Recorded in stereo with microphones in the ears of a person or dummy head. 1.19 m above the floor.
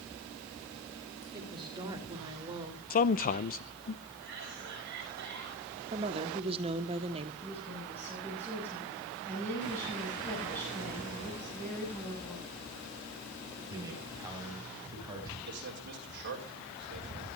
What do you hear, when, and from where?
1.3 s a woman speaking: 20° right (ahead or behind), 3.5 m
2.9 s a man speaking: 40° left (ahead or behind), 0.8 m
4.2 s a cough: 50° right (ahead or behind), 5.5 m
5.9 s a woman speaking: 30° right (ahead or behind), 1.5 m
7.4 s a woman speaking: 10° left (ahead or behind), 9.5 m
13.7 s a man speaking: 15° right (ahead or behind), 6.5 m
15.5 s a man speaking: 50° right (ahead or behind), 4.5 m